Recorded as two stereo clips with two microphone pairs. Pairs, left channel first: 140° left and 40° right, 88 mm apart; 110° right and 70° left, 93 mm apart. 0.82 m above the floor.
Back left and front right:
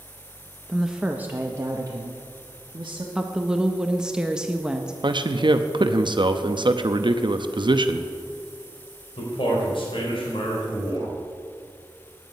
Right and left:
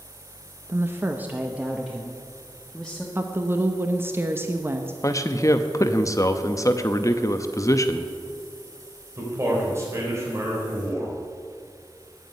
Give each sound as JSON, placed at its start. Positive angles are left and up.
{"t": 0.7, "sound": "a woman speaking", "azimuth_deg": 55, "distance_m": 0.7}
{"t": 3.1, "sound": "a woman speaking", "azimuth_deg": 35, "distance_m": 0.8}
{"t": 5.0, "sound": "a man speaking", "azimuth_deg": -55, "distance_m": 0.7}
{"t": 9.2, "sound": "a man speaking", "azimuth_deg": 130, "distance_m": 3.5}